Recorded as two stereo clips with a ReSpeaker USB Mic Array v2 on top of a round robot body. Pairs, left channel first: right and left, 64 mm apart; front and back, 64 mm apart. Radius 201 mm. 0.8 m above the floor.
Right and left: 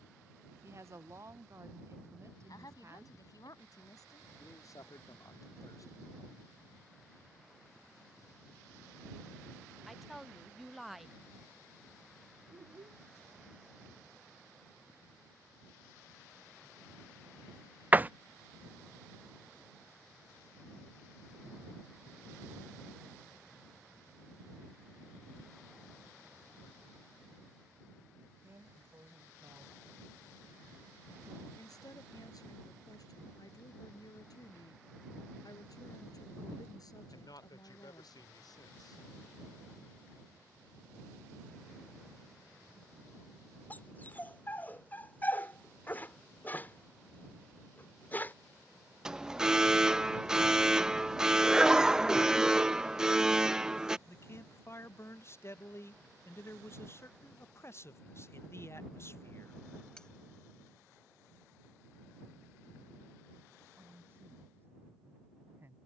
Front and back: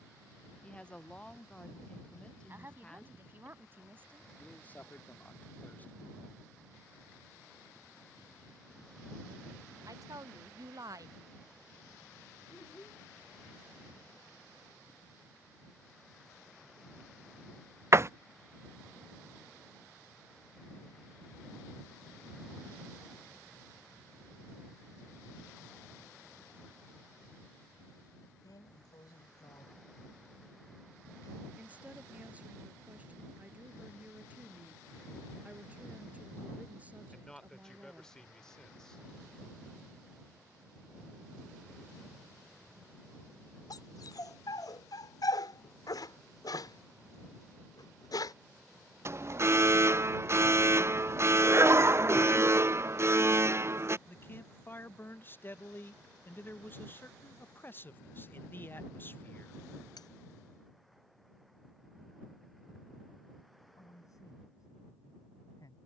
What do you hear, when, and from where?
0.6 s a woman speaking: 70° left
2.5 s a woman speaking: 120° right
4.4 s a man speaking: 60° right
9.9 s a woman speaking: straight behind
12.5 s a child speaking: 60° left
17.9 s a door slam: 150° left
28.4 s a drawer: 30° left
31.6 s a woman speaking: 110° right
37.1 s a man speaking: 80° right
43.7 s a dog barking: 25° right
49.0 s an alarm: 165° left
54.1 s a man speaking: 50° right
60.0 s cutlery clinking: 10° right
63.8 s a man speaking: 35° left